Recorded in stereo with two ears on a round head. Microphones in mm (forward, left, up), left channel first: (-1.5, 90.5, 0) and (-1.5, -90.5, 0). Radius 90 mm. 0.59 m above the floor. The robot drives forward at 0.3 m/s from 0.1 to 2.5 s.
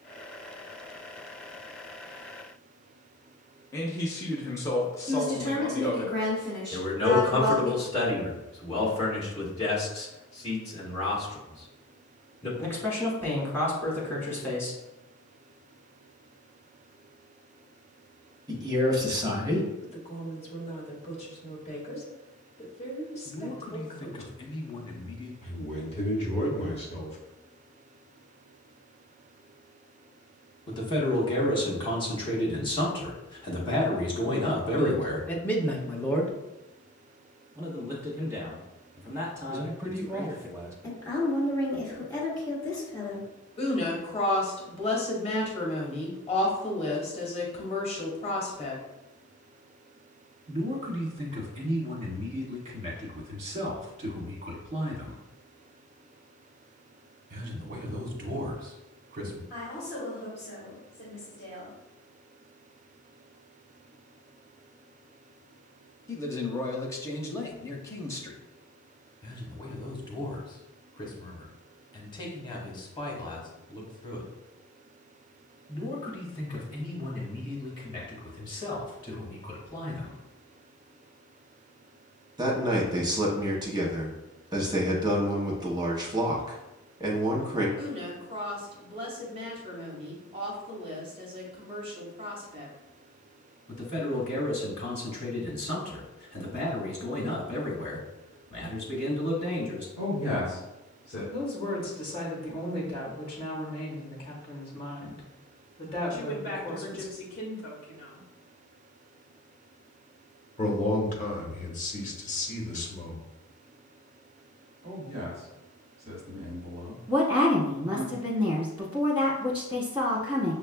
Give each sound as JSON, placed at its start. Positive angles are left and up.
{"t": 3.7, "sound": "a man speaking", "side_deg": 15, "distance_m": 0.6}
{"t": 5.1, "sound": "a woman speaking", "side_deg": 5, "distance_m": 1.2}
{"t": 6.7, "sound": "a man speaking", "side_deg": 30, "distance_m": 1.5}
{"t": 12.6, "sound": "a man speaking", "side_deg": 10, "distance_m": 1.1}
{"t": 18.5, "sound": "a man speaking", "side_deg": -20, "distance_m": 0.9}
{"t": 19.8, "sound": "a woman speaking", "side_deg": 35, "distance_m": 1.7}
{"t": 23.2, "sound": "a man speaking", "side_deg": 25, "distance_m": 0.6}
{"t": 25.4, "sound": "a man speaking", "side_deg": 30, "distance_m": 1.4}
{"t": 30.7, "sound": "a man speaking", "side_deg": 25, "distance_m": 0.9}
{"t": 34.8, "sound": "a man speaking", "side_deg": 10, "distance_m": 0.6}
{"t": 37.5, "sound": "a man speaking", "side_deg": -15, "distance_m": 1.2}
{"t": 39.5, "sound": "a man speaking", "side_deg": -15, "distance_m": 0.7}
{"t": 40.8, "sound": "a woman speaking", "side_deg": 20, "distance_m": 1.5}
{"t": 43.6, "sound": "a woman speaking", "side_deg": 30, "distance_m": 1.0}
{"t": 50.5, "sound": "a man speaking", "side_deg": -30, "distance_m": 1.6}
{"t": 57.3, "sound": "a man speaking", "side_deg": -45, "distance_m": 1.1}
{"t": 59.5, "sound": "a woman speaking", "side_deg": 50, "distance_m": 1.4}
{"t": 66.1, "sound": "a man speaking", "side_deg": 15, "distance_m": 0.6}
{"t": 69.2, "sound": "a man speaking", "side_deg": 20, "distance_m": 0.9}
{"t": 75.7, "sound": "a man speaking", "side_deg": 25, "distance_m": 1.0}
{"t": 82.4, "sound": "a man speaking", "side_deg": -20, "distance_m": 0.7}
{"t": 87.8, "sound": "a woman speaking", "side_deg": -25, "distance_m": 1.0}
{"t": 93.7, "sound": "a man speaking", "side_deg": 30, "distance_m": 1.4}
{"t": 100.0, "sound": "a man speaking", "side_deg": 60, "distance_m": 1.7}
{"t": 101.3, "sound": "a woman speaking", "side_deg": 25, "distance_m": 0.9}
{"t": 106.1, "sound": "a woman speaking", "side_deg": 55, "distance_m": 1.0}
{"t": 110.6, "sound": "a man speaking", "side_deg": 40, "distance_m": 1.1}
{"t": 114.8, "sound": "a man speaking", "side_deg": -30, "distance_m": 1.3}
{"t": 117.1, "sound": "a woman speaking", "side_deg": -10, "distance_m": 0.8}